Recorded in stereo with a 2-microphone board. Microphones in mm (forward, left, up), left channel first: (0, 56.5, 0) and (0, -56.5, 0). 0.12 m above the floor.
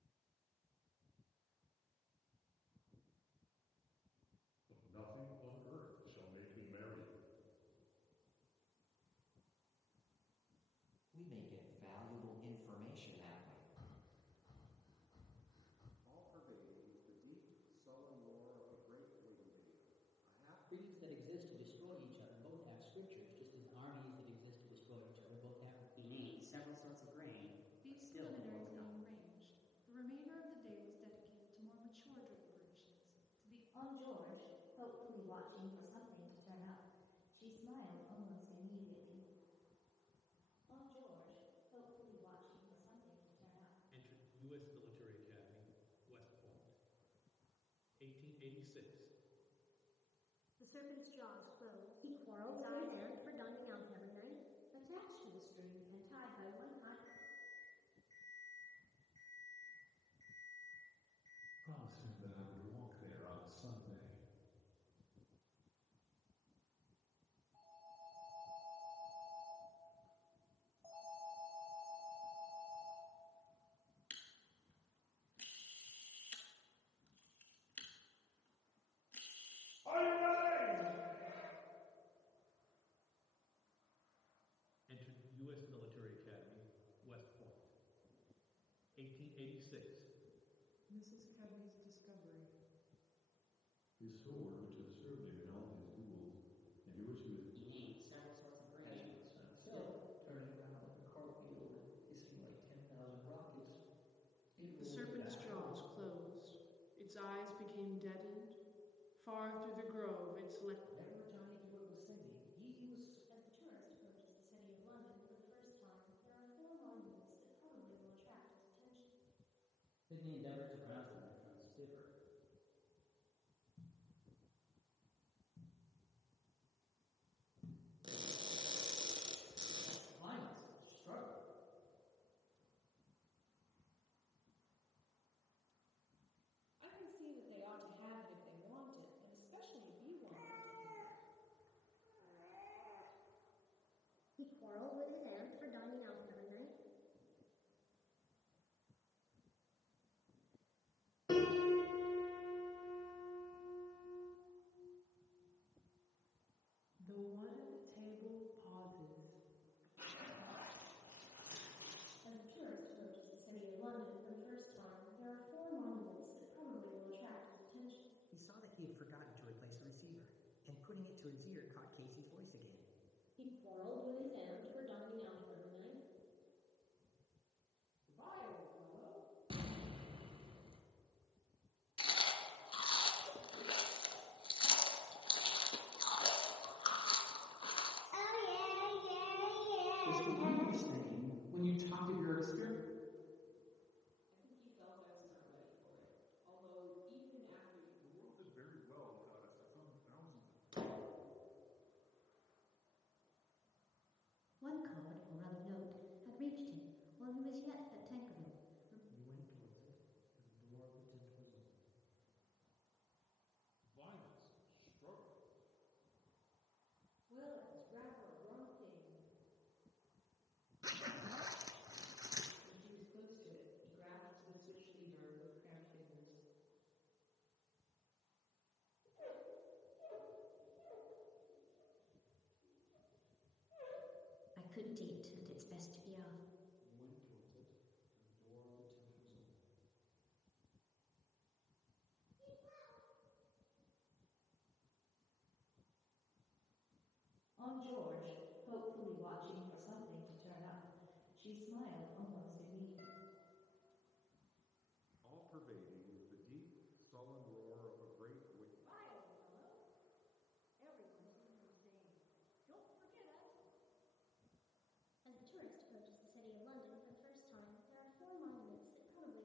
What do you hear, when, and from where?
4.7 s a man speaking: 45° left (ahead or behind), 2 m
11.1 s a man speaking: 5° right (ahead or behind), 2.5 m
13.8 s breathing: 35° left (ahead or behind), 0.9 m
16.1 s a man speaking: 35° right (ahead or behind), 1.4 m
20.7 s a man speaking: 55° right (ahead or behind), 1.9 m
26.0 s a man speaking: 30° left (ahead or behind), 1.8 m
27.8 s a woman speaking: 5° left (ahead or behind), 1.7 m
33.7 s a woman speaking: 25° left (ahead or behind), 3.5 m
40.7 s a woman speaking: 60° left (ahead or behind), 3.5 m
43.9 s a man speaking: 5° right (ahead or behind), 1.6 m
50.6 s a woman speaking: 20° left (ahead or behind), 1.2 m
52.0 s a woman speaking: 20° right (ahead or behind), 1.2 m
54.7 s a woman speaking: 35° right (ahead or behind), 1.4 m
57.0 s an alarm clock: 75° right (ahead or behind), 2.5 m
61.6 s a man speaking: 30° right (ahead or behind), 1.9 m
67.5 s a phone ringing: 15° right (ahead or behind), 4 m
74.1 s a camera shutter: 15° left (ahead or behind), 1.0 m
79.8 s a shout: 35° left (ahead or behind), 3.5 m
84.9 s a man speaking: 10° left (ahead or behind), 1.3 m
90.9 s a woman speaking: 25° right (ahead or behind), 1.7 m
94.0 s a man speaking: 60° left (ahead or behind), 2.5 m
97.5 s a man speaking: 40° right (ahead or behind), 2.5 m
98.8 s a man speaking: 40° left (ahead or behind), 3 m
104.8 s a woman speaking: 5° left (ahead or behind), 1.4 m
110.8 s a man speaking: 35° right (ahead or behind), 2.5 m
113.3 s a woman speaking: 65° left (ahead or behind), 3.5 m
120.1 s a man speaking: 30° right (ahead or behind), 2 m
123.8 s a thud: 65° left (ahead or behind), 2 m
128.0 s crushing: 45° right (ahead or behind), 0.7 m
130.1 s a man speaking: 35° left (ahead or behind), 3.5 m
136.8 s a woman speaking: 60° right (ahead or behind), 2 m
140.2 s a cat meowing: 25° right (ahead or behind), 1.3 m
144.4 s a woman speaking: 30° left (ahead or behind), 1.5 m
151.3 s a piano: 40° left (ahead or behind), 1.2 m
157.0 s a woman speaking: 20° right (ahead or behind), 2 m
160.0 s a zipper: 20° right (ahead or behind), 2.5 m
162.2 s a woman speaking: 55° left (ahead or behind), 3 m
168.3 s a man speaking: 25° left (ahead or behind), 1.1 m
173.4 s a woman speaking: 60° right (ahead or behind), 3 m
178.1 s a woman speaking: 40° left (ahead or behind), 2.5 m
179.5 s an explosion: 50° right (ahead or behind), 0.9 m
182.0 s chewing: 50° left (ahead or behind), 0.6 m
188.1 s singing: 75° left (ahead or behind), 1.4 m
190.1 s a woman speaking: 30° right (ahead or behind), 3 m
194.3 s a woman speaking: 55° right (ahead or behind), 3 m
198.0 s a man speaking: 25° left (ahead or behind), 1.6 m
200.7 s a door slam: 45° right (ahead or behind), 1.1 m
204.6 s a woman speaking: centre (ahead or behind), 1.6 m
209.1 s a man speaking: 15° left (ahead or behind), 1.9 m
213.8 s a man speaking: 55° left (ahead or behind), 2 m
217.3 s a woman speaking: 40° right (ahead or behind), 3 m
220.8 s a zipper: 35° right (ahead or behind), 0.6 m
222.6 s a woman speaking: 15° right (ahead or behind), 2.5 m
229.1 s a squeak: 75° left (ahead or behind), 3 m
234.6 s a woman speaking: centre (ahead or behind), 1.7 m
236.8 s a man speaking: 50° left (ahead or behind), 3.5 m
242.4 s a child speaking: 5° right (ahead or behind), 2.5 m
247.6 s a woman speaking: 50° left (ahead or behind), 3.5 m
253.0 s a guitar: 75° left (ahead or behind), 3 m
255.2 s a man speaking: 10° right (ahead or behind), 1.1 m
258.8 s a woman speaking: 10° right (ahead or behind), 2 m
265.2 s a woman speaking: 45° left (ahead or behind), 1.6 m